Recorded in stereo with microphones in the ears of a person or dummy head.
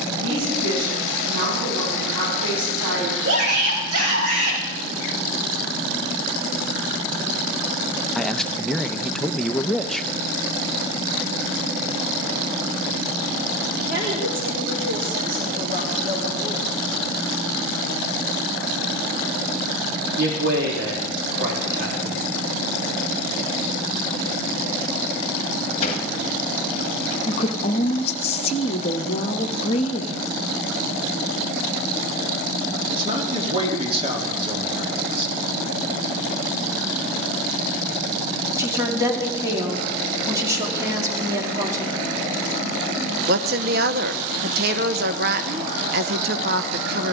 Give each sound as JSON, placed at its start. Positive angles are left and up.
{"t": 0.2, "sound": "a woman speaking", "side_deg": -85, "distance_m": 10.0}
{"t": 3.2, "sound": "a shout", "side_deg": -75, "distance_m": 6.0}
{"t": 8.2, "sound": "a man speaking", "side_deg": 5, "distance_m": 0.6}
{"t": 13.8, "sound": "a woman speaking", "side_deg": -55, "distance_m": 5.0}
{"t": 20.2, "sound": "a man speaking", "side_deg": -60, "distance_m": 1.9}
{"t": 25.8, "sound": "a sliding door", "side_deg": 35, "distance_m": 1.7}
{"t": 27.3, "sound": "a woman speaking", "side_deg": 40, "distance_m": 1.1}
{"t": 32.9, "sound": "a man speaking", "side_deg": -30, "distance_m": 3.0}
{"t": 38.6, "sound": "a woman speaking", "side_deg": -15, "distance_m": 2.5}
{"t": 43.3, "sound": "a woman speaking", "side_deg": -55, "distance_m": 0.7}